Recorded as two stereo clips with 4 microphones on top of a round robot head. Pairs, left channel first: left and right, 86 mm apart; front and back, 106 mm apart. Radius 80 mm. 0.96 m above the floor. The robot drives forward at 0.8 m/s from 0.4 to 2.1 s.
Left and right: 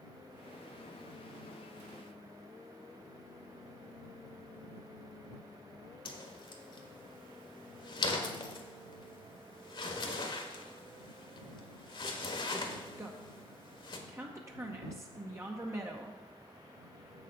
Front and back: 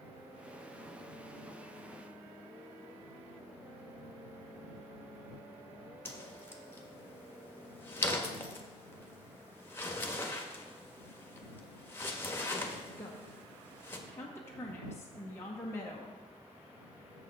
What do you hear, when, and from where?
6.0 s a whoosh: 70° left, 1.3 m
13.0 s a woman speaking: 50° right, 0.8 m